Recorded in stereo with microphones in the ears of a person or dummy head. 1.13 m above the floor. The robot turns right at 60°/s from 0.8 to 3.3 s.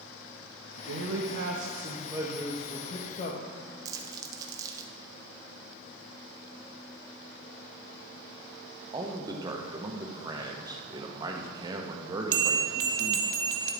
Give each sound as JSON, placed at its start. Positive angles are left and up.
{"t": 0.8, "sound": "a man speaking", "azimuth_deg": -100, "distance_m": 0.9}
{"t": 3.9, "sound": "crumpling", "side_deg": -20, "distance_m": 0.9}
{"t": 8.9, "sound": "a man speaking", "side_deg": -25, "distance_m": 0.9}
{"t": 12.3, "sound": "a bell", "side_deg": -50, "distance_m": 0.9}